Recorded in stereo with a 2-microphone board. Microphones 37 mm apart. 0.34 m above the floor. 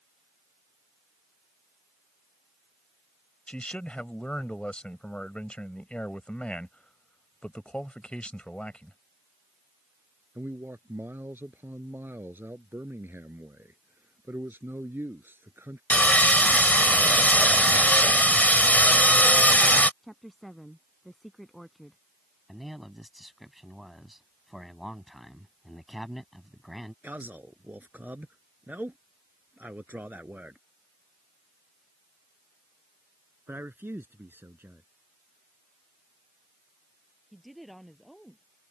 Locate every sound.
3.5 s a man speaking: 35° left (ahead or behind)
10.3 s a man speaking: 75° right (ahead or behind)
15.9 s sawing: 55° left (ahead or behind)
20.0 s a woman speaking: 10° left (ahead or behind)
22.5 s a man speaking: 5° right (ahead or behind)
27.0 s a man speaking: 55° right (ahead or behind)
33.5 s a man speaking: 75° right (ahead or behind)
37.3 s a woman speaking: 5° left (ahead or behind)